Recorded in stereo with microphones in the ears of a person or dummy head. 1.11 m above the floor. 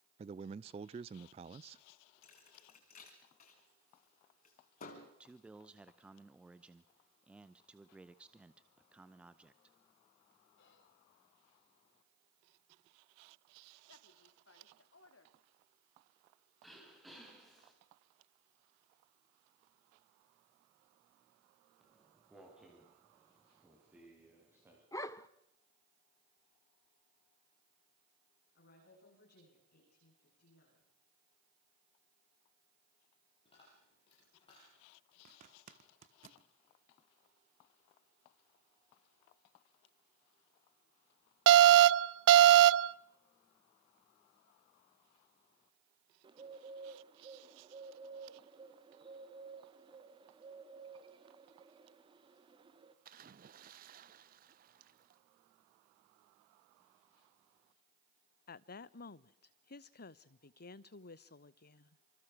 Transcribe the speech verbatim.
Are the women soldiers in the palace? Two bills had a common origin, and, to a great extent, a common object. Walking with the extent. Arrival from Virginia, eighteen fifty-nine. At that moment, his cousin began to whistle again.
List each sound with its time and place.
0.2 s a man speaking: 35° right (ahead or behind), 0.5 m
2.2 s a thud: 35° left (ahead or behind), 3.5 m
5.2 s a man speaking: 10° right (ahead or behind), 0.7 m
10.6 s whispering: 80° left, 3.5 m
13.9 s a woman speaking: 75° left (ahead or behind), 3 m
16.6 s throat clearing: 5° right (ahead or behind), 5 m
21.8 s footsteps: 5° right (ahead or behind), 6 m; by 24.8 s 20° right (ahead or behind), 7 m
24.9 s a dog barking: 25° left (ahead or behind), 1.0 m
28.6 s a woman speaking: 45° left (ahead or behind), 9 m
33.5 s a dropped coin: 20° left (ahead or behind), 9 m
35.2 s a zipper: 45° right (ahead or behind), 1.1 m
41.5 s an alarm: 70° right (ahead or behind), 0.5 m
46.2 s a bird: 30° right (ahead or behind), 1.2 m
53.0 s a splash: 50° right (ahead or behind), 0.7 m
58.5 s a woman speaking: 40° left (ahead or behind), 0.7 m